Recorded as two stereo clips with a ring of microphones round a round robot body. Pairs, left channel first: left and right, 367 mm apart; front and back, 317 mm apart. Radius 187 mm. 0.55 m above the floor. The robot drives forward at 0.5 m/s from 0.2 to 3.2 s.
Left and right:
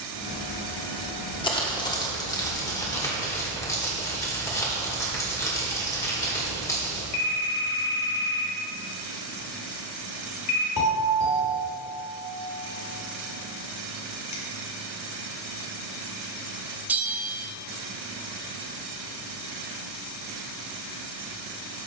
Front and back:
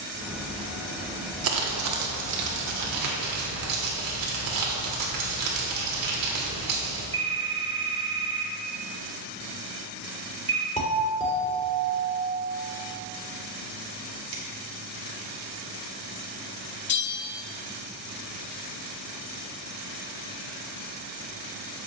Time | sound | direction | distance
1.4 | crumpling | 165° left | 1.2 m
7.1 | a phone ringing | 105° left | 1.7 m
10.8 | a doorbell | 70° left | 3 m
14.3 | a finger snap | 135° left | 1.8 m
16.9 | a bell | 10° right | 0.5 m